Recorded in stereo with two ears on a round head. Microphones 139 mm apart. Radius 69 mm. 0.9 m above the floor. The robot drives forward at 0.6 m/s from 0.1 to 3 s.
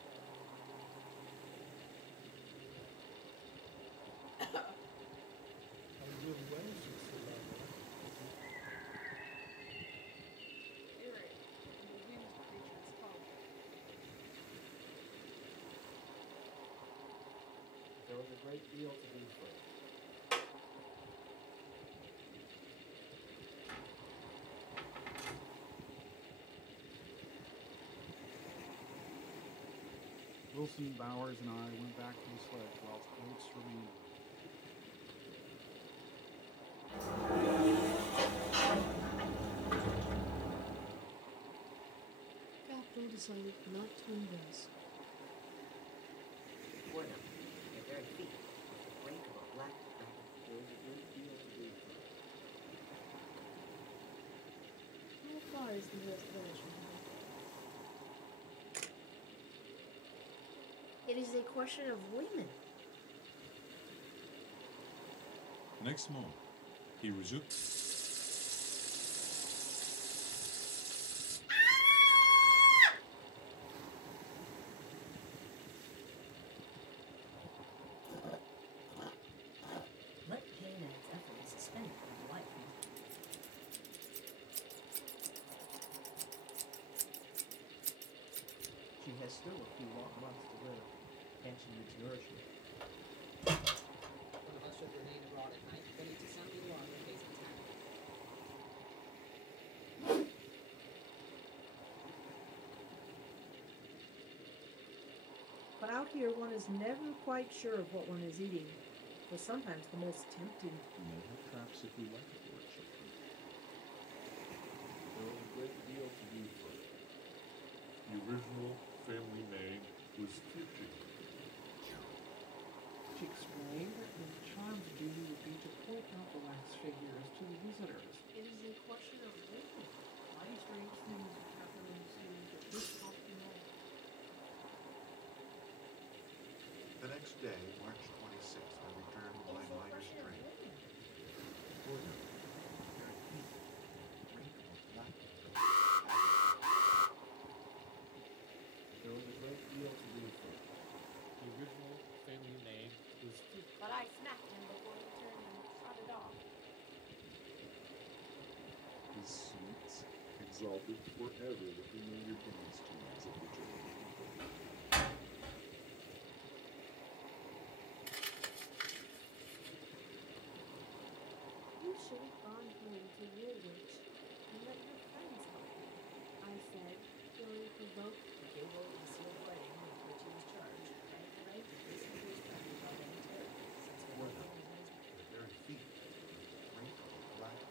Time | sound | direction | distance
4.4 | a cough | 35° left (ahead or behind) | 0.7 m
6.0 | a man speaking | 50° right (ahead or behind) | 0.8 m
8.4 | a bird | 5° left (ahead or behind) | 0.9 m
11.0 | a woman speaking | 30° left (ahead or behind) | 0.9 m
18.0 | a man speaking | 15° right (ahead or behind) | 1.8 m
20.3 | a clap | 5° left (ahead or behind) | 1.3 m
23.6 | a cupboard door | 15° right (ahead or behind) | 1.6 m
30.5 | a man speaking | 5° left (ahead or behind) | 0.5 m
36.9 | a sliding door | 10° left (ahead or behind) | 1.8 m
42.6 | a woman speaking | 55° right (ahead or behind) | 0.6 m
46.8 | a man speaking | 10° right (ahead or behind) | 1.6 m
50.4 | a man speaking | 50° left (ahead or behind) | 1.1 m
55.2 | a woman speaking | 30° left (ahead or behind) | 0.5 m
58.7 | a camera shutter | 55° right (ahead or behind) | 0.5 m
61.1 | a woman speaking | 55° left (ahead or behind) | 0.6 m
65.8 | a man speaking | 35° left (ahead or behind) | 0.7 m
67.5 | frying | 20° right (ahead or behind) | 2 m
71.5 | a scream | 25° left (ahead or behind) | 1.8 m
78.0 | chewing | 25° left (ahead or behind) | 0.6 m
80.2 | a man speaking | 45° right (ahead or behind) | 1.3 m
82.8 | scissors | 45° right (ahead or behind) | 0.6 m
89.0 | a man speaking | 25° left (ahead or behind) | 0.5 m
92.8 | a door slam | centre (ahead or behind) | 2.5 m
94.5 | a man speaking | 35° right (ahead or behind) | 1.0 m
100.0 | a whoosh | 25° left (ahead or behind) | 1.7 m
105.8 | a woman speaking | 15° right (ahead or behind) | 1.2 m
111.0 | a man speaking | 5° right (ahead or behind) | 0.6 m
115.0 | a man speaking | 20° left (ahead or behind) | 1.4 m
118.1 | a man speaking | 20° right (ahead or behind) | 1.4 m
121.8 | whispering | 25° right (ahead or behind) | 0.5 m
123.2 | a woman speaking | 10° left (ahead or behind) | 1.3 m
128.3 | a woman speaking | 40° right (ahead or behind) | 1.2 m
130.3 | a man speaking | 10° left (ahead or behind) | 1.5 m
132.6 | a dropped coin | centre (ahead or behind) | 1.8 m
137.0 | a man speaking | centre (ahead or behind) | 1.5 m
139.5 | a woman speaking | 45° left (ahead or behind) | 0.7 m
141.7 | a man speaking | 45° right (ahead or behind) | 1.3 m
145.6 | an alarm | 35° left (ahead or behind) | 1.5 m
148.9 | a man speaking | 35° right (ahead or behind) | 1.3 m
151.4 | a man speaking | 45° right (ahead or behind) | 0.7 m
153.8 | a woman speaking | 15° left (ahead or behind) | 2.5 m
159.1 | a man speaking | centre (ahead or behind) | 1.5 m
164.4 | a door slam | 10° right (ahead or behind) | 2.5 m
168.1 | crumpling | 10° left (ahead or behind) | 2.5 m
171.8 | a woman speaking | 25° right (ahead or behind) | 0.6 m
178.4 | a man speaking | 40° right (ahead or behind) | 1.2 m
183.9 | a man speaking | 25° left (ahead or behind) | 1.6 m